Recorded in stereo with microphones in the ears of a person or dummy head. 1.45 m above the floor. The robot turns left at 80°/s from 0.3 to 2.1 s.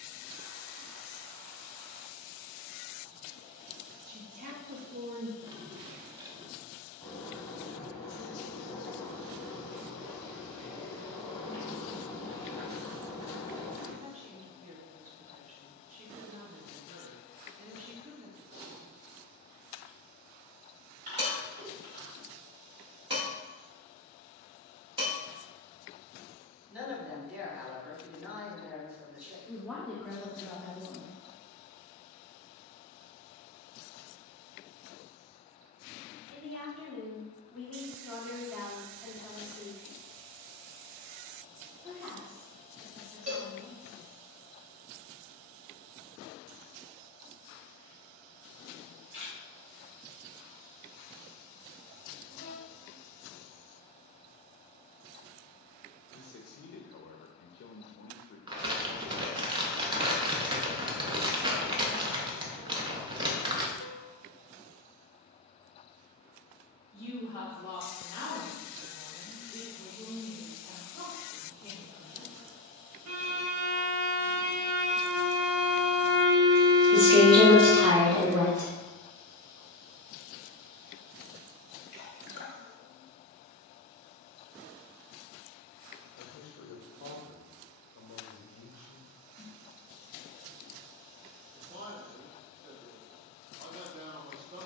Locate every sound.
4.1 s a woman speaking: 50° right (ahead or behind), 0.8 m
5.4 s dripping: 15° right (ahead or behind), 0.5 m
7.0 s boiling: 25° right (ahead or behind), 1.6 m
14.0 s a woman speaking: 40° right (ahead or behind), 1.0 m
18.5 s typing on a keyboard: 50° right (ahead or behind), 1.9 m
21.2 s dishes clattering: 30° right (ahead or behind), 1.4 m
26.7 s a man speaking: centre (ahead or behind), 1.4 m
29.5 s a woman speaking: centre (ahead or behind), 0.7 m
36.3 s a woman speaking: centre (ahead or behind), 1.2 m
41.8 s a woman speaking: centre (ahead or behind), 1.3 m
43.3 s a cowbell: 40° right (ahead or behind), 0.7 m
48.7 s a camera shutter: 45° right (ahead or behind), 1.9 m
52.4 s a violin: 55° left (ahead or behind), 0.5 m
56.1 s a man speaking: 65° left (ahead or behind), 0.6 m
58.5 s crumpling: 25° right (ahead or behind), 0.5 m
63.8 s a piano: 70° left (ahead or behind), 0.6 m
66.9 s a woman speaking: 20° left (ahead or behind), 1.5 m
73.1 s a violin: 75° right (ahead or behind), 0.7 m
76.9 s a woman speaking: 25° right (ahead or behind), 0.9 m
81.9 s dripping: 55° left (ahead or behind), 0.6 m
86.2 s a man speaking: 70° left (ahead or behind), 0.7 m
89.4 s a snare drum: 25° left (ahead or behind), 0.7 m
91.5 s a man speaking: 35° right (ahead or behind), 1.1 m